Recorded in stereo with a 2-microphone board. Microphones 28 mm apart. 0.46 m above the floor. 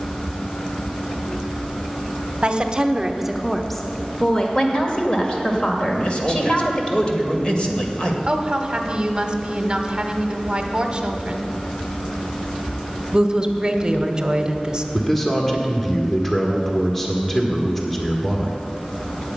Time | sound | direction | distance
2.4 | a woman speaking | 40° right (ahead or behind) | 1.1 m
4.5 | a woman speaking | 35° left (ahead or behind) | 2.0 m
5.9 | a man speaking | 35° left (ahead or behind) | 1.8 m
8.3 | a woman speaking | 35° right (ahead or behind) | 1.0 m
13.1 | a woman speaking | 25° right (ahead or behind) | 1.1 m
14.9 | a man speaking | 15° left (ahead or behind) | 1.5 m